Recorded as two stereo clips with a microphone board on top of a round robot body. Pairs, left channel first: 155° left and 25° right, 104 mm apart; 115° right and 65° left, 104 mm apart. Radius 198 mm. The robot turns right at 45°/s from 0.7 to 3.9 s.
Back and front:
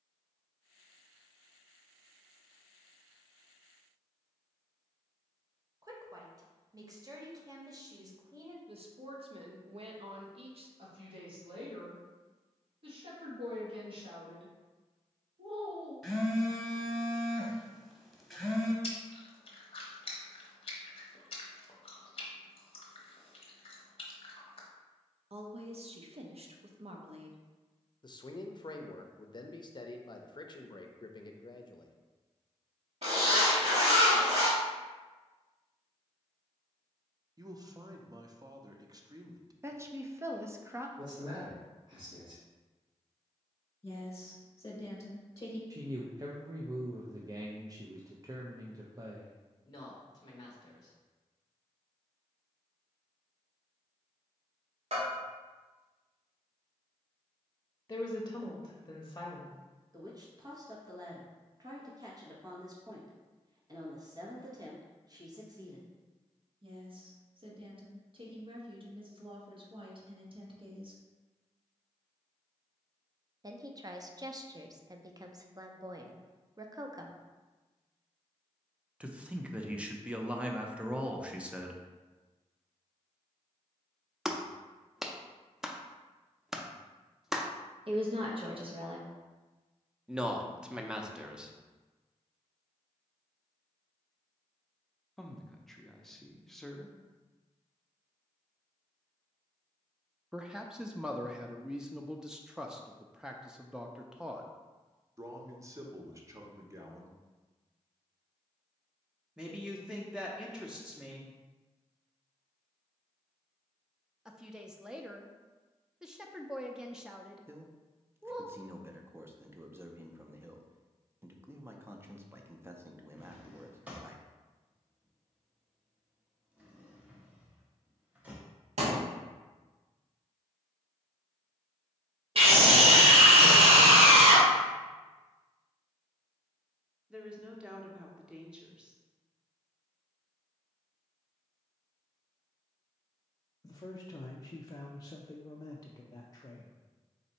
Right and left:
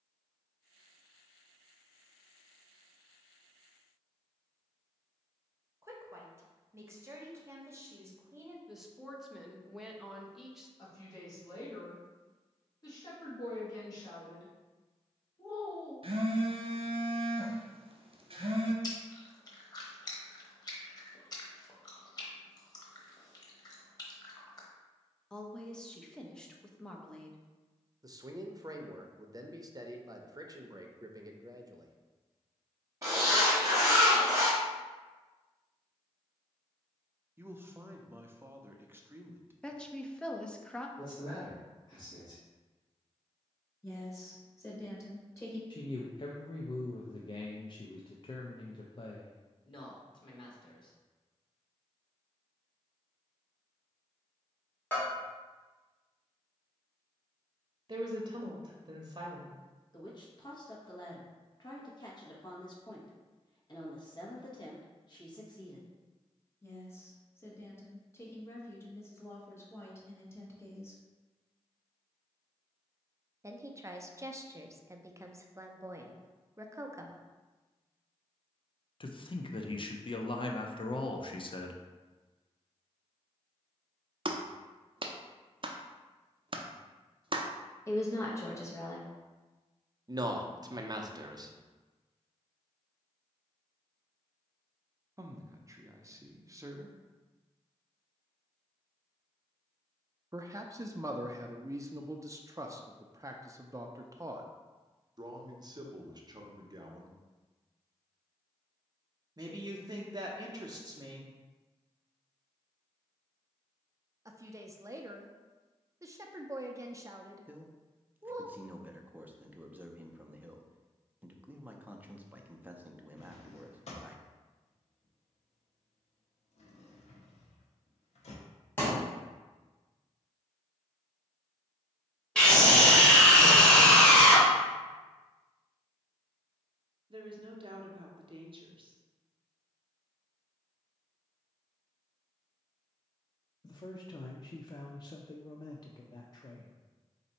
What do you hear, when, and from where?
5.8 s a woman speaking: 15° left, 1.2 m
8.7 s a woman speaking: 20° right, 1.0 m
10.8 s a woman speaking: 60° right, 1.9 m
16.0 s a phone buzzing: 70° left, 1.1 m
18.8 s chewing: 165° right, 0.9 m
25.3 s a woman speaking: 30° right, 0.8 m
28.0 s a man speaking: 115° left, 0.6 m
33.0 s a zipper: 5° left, 0.6 m
37.4 s a man speaking: 10° left, 0.8 m
39.6 s a woman speaking: 45° right, 0.7 m
41.0 s a man speaking: 70° right, 1.9 m
43.8 s a woman speaking: 160° right, 1.2 m
45.7 s a man speaking: 75° right, 0.6 m
49.6 s a man speaking: 150° right, 0.9 m
54.9 s a bell: 40° right, 2 m
57.9 s a woman speaking: 100° left, 0.8 m
59.9 s a woman speaking: 70° right, 1.5 m
66.6 s a woman speaking: 50° right, 1.4 m
73.4 s a woman speaking: 15° left, 0.7 m
79.0 s a man speaking: 100° right, 0.7 m
84.2 s a clap: 60° left, 0.7 m
87.9 s a woman speaking: 50° right, 0.8 m
90.1 s a man speaking: 55° left, 0.7 m
95.2 s a man speaking: 75° left, 0.8 m
100.3 s a man speaking: 55° left, 0.6 m
105.2 s a man speaking: 30° left, 0.9 m
109.4 s a man speaking: 60° left, 0.8 m
114.2 s a woman speaking: 55° left, 0.6 m
117.5 s a man speaking: 15° left, 0.7 m
123.2 s a drawer: 100° right, 0.6 m
128.8 s a thud: 45° right, 1.0 m
132.3 s a scream: 30° right, 2.0 m
137.1 s a woman speaking: 55° left, 0.8 m
143.6 s a man speaking: 155° right, 0.6 m